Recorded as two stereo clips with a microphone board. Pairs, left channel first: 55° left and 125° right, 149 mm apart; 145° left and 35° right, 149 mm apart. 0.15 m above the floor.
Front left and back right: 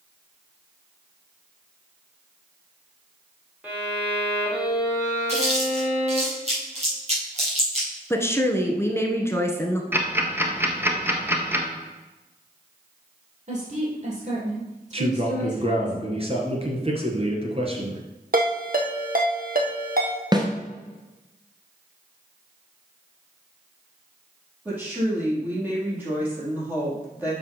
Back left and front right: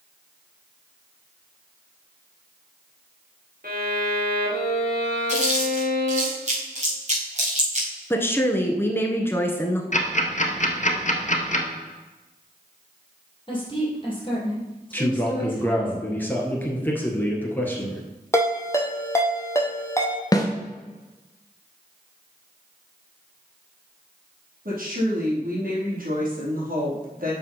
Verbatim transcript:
But surely we may rejoice in the A steep escarpment. She dropped his grasp, and he sat looking fixedly at the questioner. But surely we may rejoice in the hope that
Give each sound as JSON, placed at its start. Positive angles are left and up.
{"t": 3.6, "sound": "a violin", "azimuth_deg": -45, "distance_m": 3.0}
{"t": 5.3, "sound": "chewing", "azimuth_deg": -80, "distance_m": 4.0}
{"t": 8.1, "sound": "a woman speaking", "azimuth_deg": 100, "distance_m": 1.1}
{"t": 9.9, "sound": "ticking", "azimuth_deg": 160, "distance_m": 1.2}
{"t": 13.5, "sound": "a woman speaking", "azimuth_deg": -160, "distance_m": 3.5}
{"t": 14.9, "sound": "a man speaking", "azimuth_deg": -145, "distance_m": 1.9}
{"t": 18.3, "sound": "a ringtone", "azimuth_deg": -140, "distance_m": 1.7}
{"t": 20.3, "sound": "a snare drum", "azimuth_deg": -165, "distance_m": 1.5}
{"t": 24.6, "sound": "a woman speaking", "azimuth_deg": -45, "distance_m": 3.5}